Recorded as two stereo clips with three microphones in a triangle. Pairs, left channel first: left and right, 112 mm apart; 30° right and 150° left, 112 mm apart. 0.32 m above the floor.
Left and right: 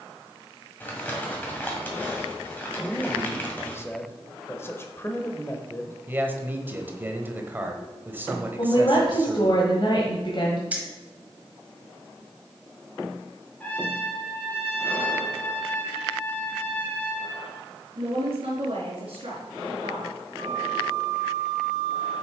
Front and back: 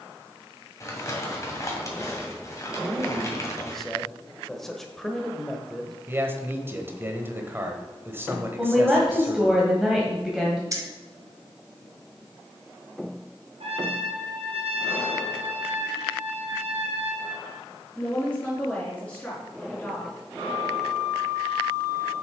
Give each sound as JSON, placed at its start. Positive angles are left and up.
{"t": 0.8, "sound": "crumpling", "azimuth_deg": 20, "distance_m": 2.0}
{"t": 2.8, "sound": "a man speaking", "azimuth_deg": 55, "distance_m": 1.0}
{"t": 6.1, "sound": "a man speaking", "azimuth_deg": -150, "distance_m": 1.2}
{"t": 8.6, "sound": "a woman speaking", "azimuth_deg": 70, "distance_m": 1.5}
{"t": 10.7, "sound": "keys jangling", "azimuth_deg": -160, "distance_m": 1.3}
{"t": 13.6, "sound": "a trumpet", "azimuth_deg": 165, "distance_m": 2.5}
{"t": 17.9, "sound": "a woman speaking", "azimuth_deg": -110, "distance_m": 4.5}
{"t": 20.4, "sound": "a flute", "azimuth_deg": -145, "distance_m": 3.0}